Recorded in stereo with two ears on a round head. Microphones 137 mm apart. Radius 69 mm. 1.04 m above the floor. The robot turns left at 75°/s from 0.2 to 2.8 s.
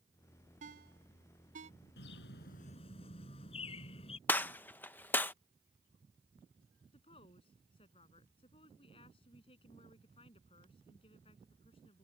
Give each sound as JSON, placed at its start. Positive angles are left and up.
{"t": 0.6, "sound": "a ringtone", "side_deg": -50}
{"t": 2.0, "sound": "a bird", "azimuth_deg": 100}
{"t": 4.3, "sound": "a gunshot", "side_deg": 15}
{"t": 6.9, "sound": "a woman speaking", "side_deg": 35}